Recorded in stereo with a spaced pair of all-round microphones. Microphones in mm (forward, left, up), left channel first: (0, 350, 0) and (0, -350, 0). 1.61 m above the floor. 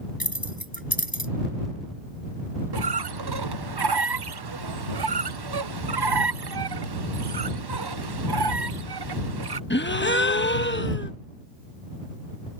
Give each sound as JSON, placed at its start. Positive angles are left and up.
{"t": 0.2, "sound": "keys jangling", "side_deg": 30}
{"t": 2.7, "sound": "a squeak", "side_deg": -35}
{"t": 9.7, "sound": "a gasp", "side_deg": 15}